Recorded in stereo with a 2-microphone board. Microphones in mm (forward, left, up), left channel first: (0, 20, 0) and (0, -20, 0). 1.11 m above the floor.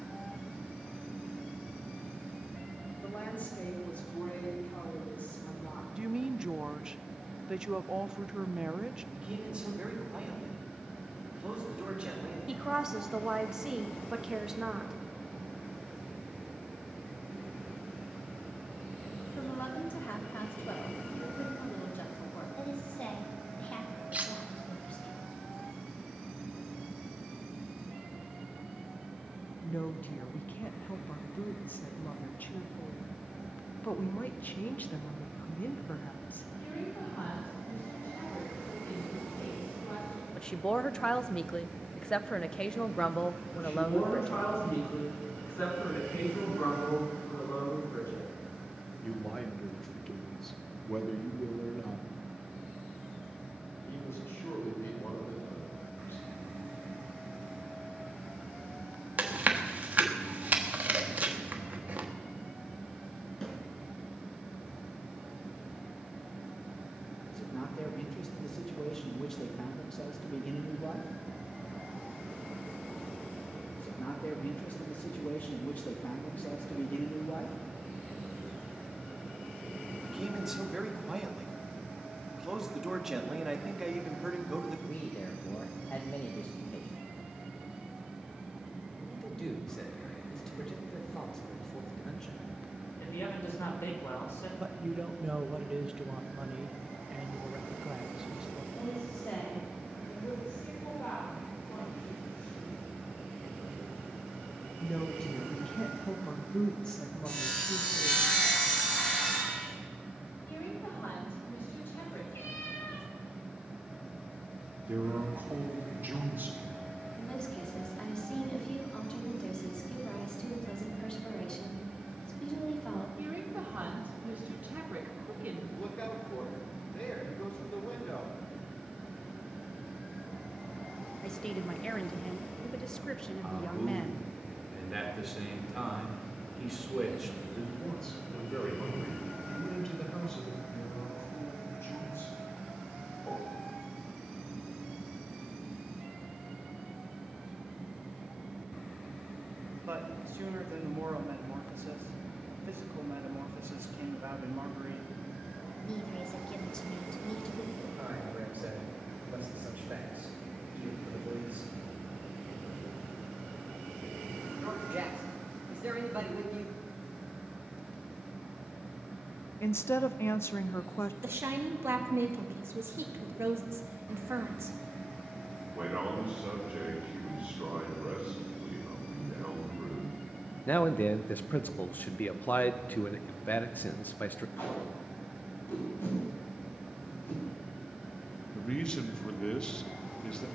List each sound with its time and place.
3.0 s a woman speaking: 40° left (ahead or behind), 2.5 m
5.9 s a woman speaking: 20° right (ahead or behind), 0.5 m
9.1 s a man speaking: 25° right (ahead or behind), 4 m
12.5 s a woman speaking: 15° right (ahead or behind), 1.4 m
19.4 s a woman speaking: 60° left (ahead or behind), 2 m
22.6 s a woman speaking: 30° left (ahead or behind), 2.5 m
24.1 s cutlery clinking: 35° right (ahead or behind), 1.1 m
29.6 s a woman speaking: 40° left (ahead or behind), 0.8 m
36.6 s a woman speaking: 65° left (ahead or behind), 8 m
40.4 s a woman speaking: 20° left (ahead or behind), 0.6 m
43.5 s a woman speaking: 80° left, 8.5 m
49.0 s a man speaking: 10° left (ahead or behind), 1.2 m
53.9 s a man speaking: 75° left (ahead or behind), 4.5 m
59.2 s chewing: 40° right (ahead or behind), 1.2 m
63.4 s a snare drum: 15° left (ahead or behind), 3.5 m
67.3 s a man speaking: 15° left (ahead or behind), 1.4 m
73.8 s a man speaking: 45° left (ahead or behind), 1.5 m
80.0 s a man speaking: 10° right (ahead or behind), 1.7 m
84.9 s a man speaking: 40° left (ahead or behind), 1.2 m
89.0 s a man speaking: 15° left (ahead or behind), 3 m
93.0 s a man speaking: 75° left (ahead or behind), 3.5 m
94.6 s a man speaking: 20° right (ahead or behind), 0.9 m
98.8 s a woman speaking: 60° left (ahead or behind), 3 m
100.1 s a woman speaking: 80° left, 4.5 m
104.8 s a woman speaking: 25° left (ahead or behind), 1.3 m
107.2 s sawing: 25° left (ahead or behind), 5.5 m
110.5 s a woman speaking: 65° left (ahead or behind), 6.5 m
112.3 s a cat meowing: 75° left (ahead or behind), 2.5 m
114.8 s a man speaking: 50° right (ahead or behind), 2.5 m
117.2 s a woman speaking: 20° left (ahead or behind), 2.5 m
123.2 s a woman speaking: 40° right (ahead or behind), 2.5 m
125.7 s a man speaking: 30° left (ahead or behind), 3.5 m
131.2 s a woman speaking: 15° left (ahead or behind), 0.8 m
133.4 s a man speaking: centre (ahead or behind), 2.5 m
137.8 s a man speaking: 20° left (ahead or behind), 3.5 m
140.7 s a man speaking: 85° left, 8.5 m
143.2 s a piano: 15° left (ahead or behind), 3 m
149.9 s a man speaking: 70° right (ahead or behind), 1.8 m
155.8 s a woman speaking: 20° left (ahead or behind), 1.2 m
158.0 s a man speaking: 50° right (ahead or behind), 3.5 m
164.6 s a man speaking: 40° right (ahead or behind), 1.5 m
169.6 s a woman speaking: 70° left (ahead or behind), 0.6 m
171.2 s a woman speaking: 75° right (ahead or behind), 1.6 m
175.7 s a man speaking: 30° right (ahead or behind), 3.5 m
180.7 s a man speaking: 45° left (ahead or behind), 0.6 m
184.6 s tape being pulled: 70° left (ahead or behind), 6.5 m
188.5 s a man speaking: 20° left (ahead or behind), 1.2 m